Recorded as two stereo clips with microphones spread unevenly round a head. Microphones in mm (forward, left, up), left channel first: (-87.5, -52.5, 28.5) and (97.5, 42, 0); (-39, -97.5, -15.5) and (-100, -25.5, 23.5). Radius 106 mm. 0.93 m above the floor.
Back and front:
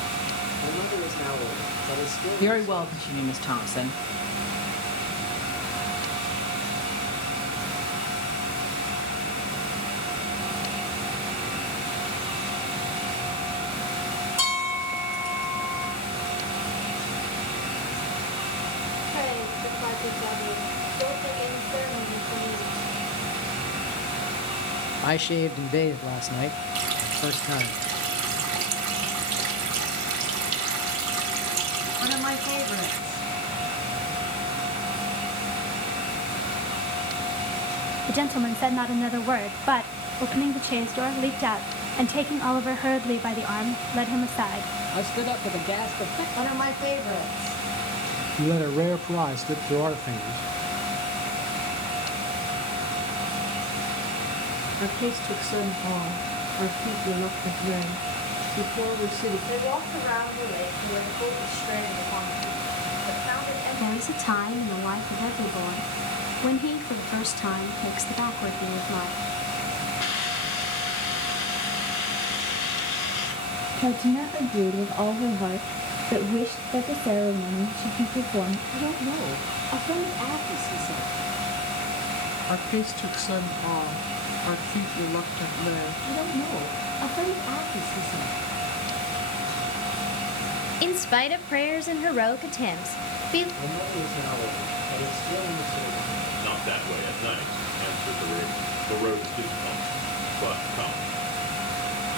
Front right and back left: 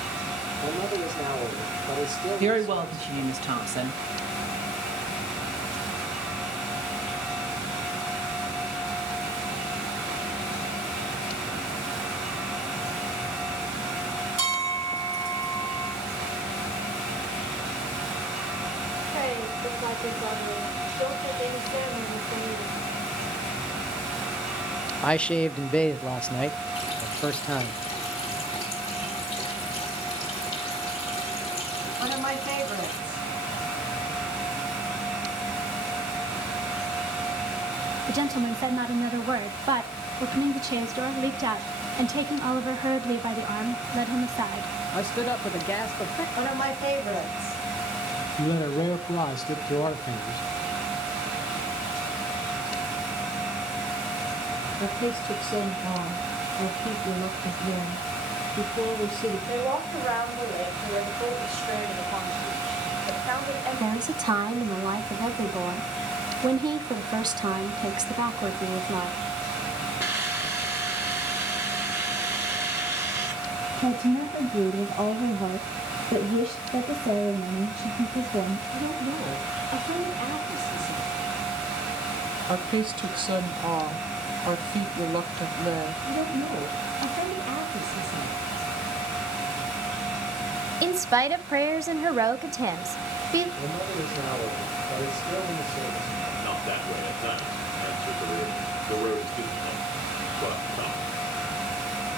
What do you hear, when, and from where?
0.6 s a man speaking: 175° left, 2 m
2.4 s a woman speaking: 130° left, 1.3 m
14.4 s a bell: 105° left, 2.5 m
19.1 s a woman speaking: 140° left, 3.5 m
25.0 s a man speaking: 115° right, 0.5 m
26.8 s a running tap: 25° left, 1.1 m
32.0 s a woman speaking: 170° left, 7.5 m
38.1 s a woman speaking: 65° left, 0.7 m
44.9 s a man speaking: 85° right, 0.6 m
46.4 s a woman speaking: 135° left, 4 m
48.4 s a man speaking: 40° right, 0.6 m
54.8 s a woman speaking: 65° left, 2.5 m
59.5 s a woman speaking: 145° left, 5 m
63.8 s a woman speaking: straight behind, 1.3 m
70.0 s a hiss: 165° right, 3 m
73.8 s a woman speaking: 90° left, 0.9 m
78.7 s a woman speaking: 95° left, 2.0 m
82.5 s a woman speaking: 175° left, 1.1 m
86.0 s a woman speaking: 130° left, 1.4 m
90.8 s a woman speaking: 160° right, 0.6 m
93.6 s a man speaking: 165° left, 5 m
96.4 s a man speaking: 90° left, 3 m